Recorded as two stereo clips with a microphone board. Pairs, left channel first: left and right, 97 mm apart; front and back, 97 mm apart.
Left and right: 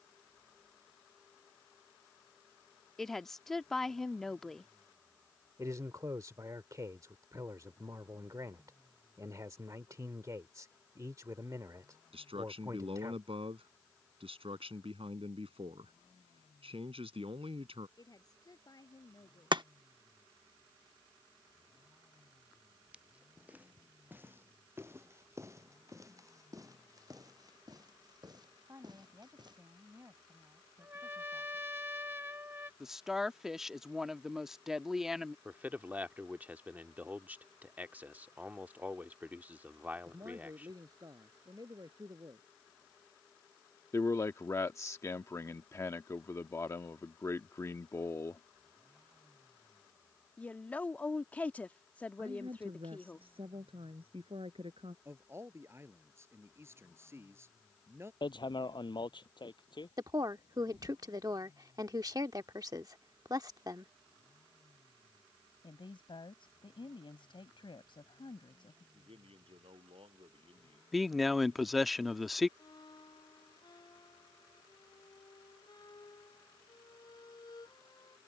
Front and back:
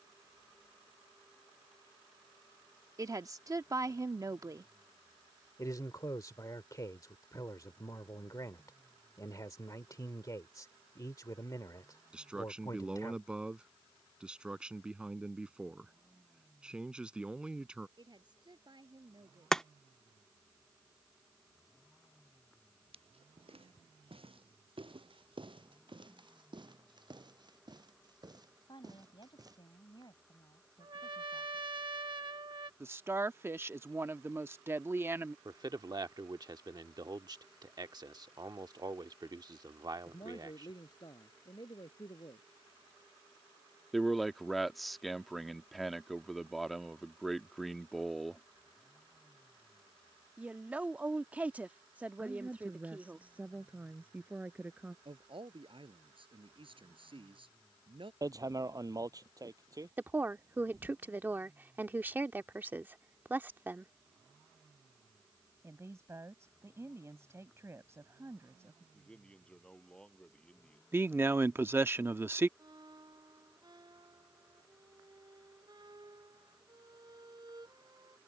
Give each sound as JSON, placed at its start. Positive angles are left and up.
{"t": 3.0, "sound": "a woman speaking", "azimuth_deg": 175}
{"t": 5.6, "sound": "a man speaking", "azimuth_deg": -45}
{"t": 12.1, "sound": "a man speaking", "azimuth_deg": -100}
{"t": 18.0, "sound": "a woman speaking", "azimuth_deg": 140}
{"t": 19.5, "sound": "chopping", "azimuth_deg": -85}
{"t": 22.9, "sound": "footsteps", "azimuth_deg": -170}
{"t": 28.7, "sound": "a woman speaking", "azimuth_deg": -35}
{"t": 30.8, "sound": "a trumpet", "azimuth_deg": -155}
{"t": 32.8, "sound": "a woman speaking", "azimuth_deg": -170}
{"t": 35.5, "sound": "a man speaking", "azimuth_deg": -155}
{"t": 40.1, "sound": "a man speaking", "azimuth_deg": -40}
{"t": 43.9, "sound": "a man speaking", "azimuth_deg": 90}
{"t": 50.4, "sound": "a woman speaking", "azimuth_deg": 135}
{"t": 52.2, "sound": "a woman speaking", "azimuth_deg": -105}
{"t": 55.0, "sound": "a man speaking", "azimuth_deg": -155}
{"t": 58.2, "sound": "hammering", "azimuth_deg": 125}
{"t": 60.0, "sound": "a woman speaking", "azimuth_deg": -120}
{"t": 65.6, "sound": "a woman speaking", "azimuth_deg": 120}
{"t": 68.9, "sound": "a man speaking", "azimuth_deg": -80}
{"t": 70.9, "sound": "a man speaking", "azimuth_deg": 180}
{"t": 72.6, "sound": "a violin", "azimuth_deg": 135}